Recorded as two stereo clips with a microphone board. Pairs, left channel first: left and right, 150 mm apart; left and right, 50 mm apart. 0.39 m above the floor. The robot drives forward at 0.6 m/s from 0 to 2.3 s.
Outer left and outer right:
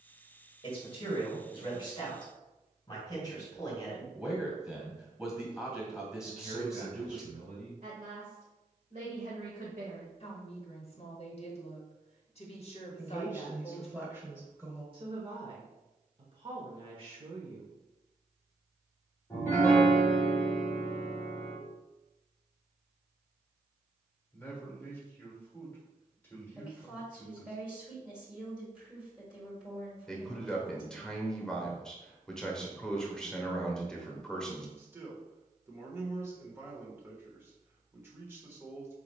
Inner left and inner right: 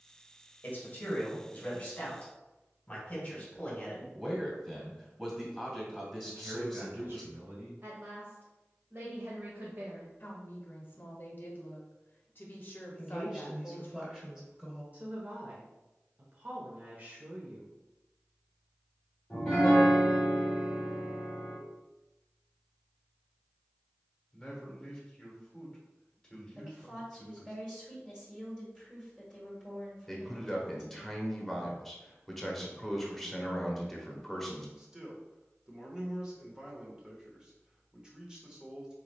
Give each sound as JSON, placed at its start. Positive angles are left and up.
{"t": 0.6, "sound": "a man speaking", "side_deg": 40, "distance_m": 1.8}
{"t": 4.1, "sound": "a man speaking", "side_deg": -5, "distance_m": 1.8}
{"t": 6.2, "sound": "a man speaking", "side_deg": -55, "distance_m": 2.0}
{"t": 7.8, "sound": "a woman speaking", "side_deg": -50, "distance_m": 1.2}
{"t": 10.2, "sound": "a woman speaking", "side_deg": 45, "distance_m": 1.0}
{"t": 13.0, "sound": "a woman speaking", "side_deg": -15, "distance_m": 1.7}
{"t": 14.9, "sound": "a woman speaking", "side_deg": -35, "distance_m": 1.0}
{"t": 19.3, "sound": "a piano", "side_deg": 15, "distance_m": 1.8}
{"t": 24.3, "sound": "a man speaking", "side_deg": 15, "distance_m": 1.5}
{"t": 26.6, "sound": "a woman speaking", "side_deg": -5, "distance_m": 1.5}
{"t": 30.1, "sound": "a man speaking", "side_deg": 5, "distance_m": 1.0}
{"t": 34.8, "sound": "a man speaking", "side_deg": -15, "distance_m": 1.1}